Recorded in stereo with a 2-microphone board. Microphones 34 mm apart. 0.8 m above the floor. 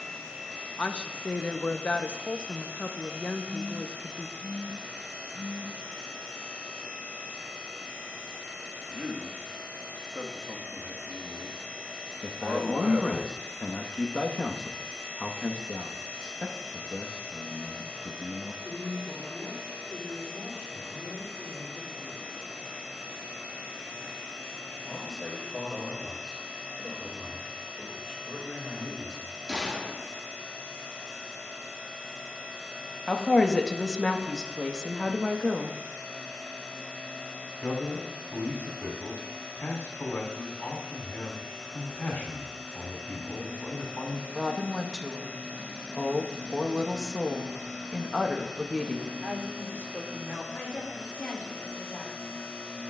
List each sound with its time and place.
0.8 s a woman speaking: 30° left (ahead or behind), 0.5 m
3.5 s a phone buzzing: 75° left (ahead or behind), 1.0 m
8.9 s a man speaking: 40° right (ahead or behind), 1.1 m
12.2 s a man speaking: 35° left (ahead or behind), 0.9 m
18.6 s a woman speaking: 70° right (ahead or behind), 5 m
24.9 s a man speaking: 15° right (ahead or behind), 3.5 m
29.5 s a gunshot: 30° right (ahead or behind), 1.6 m
33.1 s a woman speaking: 20° left (ahead or behind), 0.9 m
37.6 s a man speaking: 75° left (ahead or behind), 2.5 m
44.4 s a woman speaking: 5° right (ahead or behind), 0.8 m
49.2 s a woman speaking: 50° right (ahead or behind), 1.5 m
50.5 s a woman speaking: 40° left (ahead or behind), 3.5 m